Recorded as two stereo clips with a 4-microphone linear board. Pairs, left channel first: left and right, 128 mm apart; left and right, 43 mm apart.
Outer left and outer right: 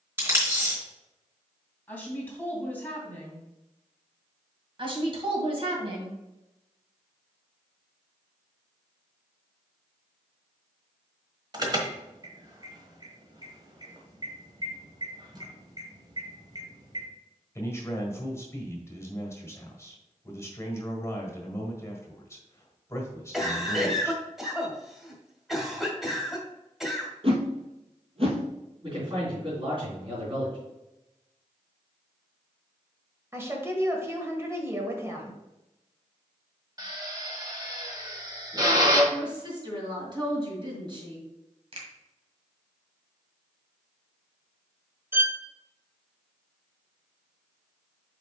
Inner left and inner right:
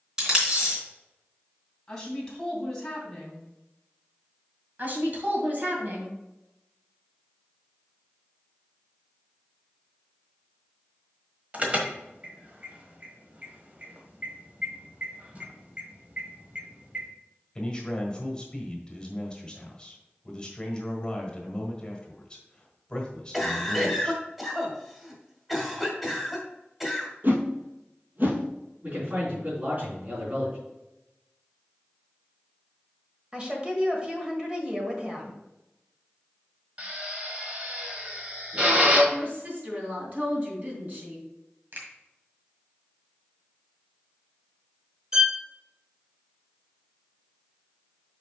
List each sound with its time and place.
0.2 s tape being pulled: 20° right (ahead or behind), 3.5 m
1.9 s a woman speaking: 15° left (ahead or behind), 2.5 m
4.8 s a woman speaking: 45° right (ahead or behind), 2 m
11.5 s an alarm: 35° right (ahead or behind), 1.3 m
17.6 s a man speaking: 20° left (ahead or behind), 1.5 m
23.3 s a cough: 5° right (ahead or behind), 1.8 m
27.2 s a whoosh: 50° right (ahead or behind), 1.5 m
28.8 s a man speaking: 45° right (ahead or behind), 3 m
33.3 s a woman speaking: 20° right (ahead or behind), 1.4 m
36.8 s a drill: 30° right (ahead or behind), 1.6 m
39.1 s a woman speaking: 40° right (ahead or behind), 2.5 m
41.7 s a finger snap: 50° right (ahead or behind), 1.9 m
45.1 s a violin: 15° right (ahead or behind), 0.6 m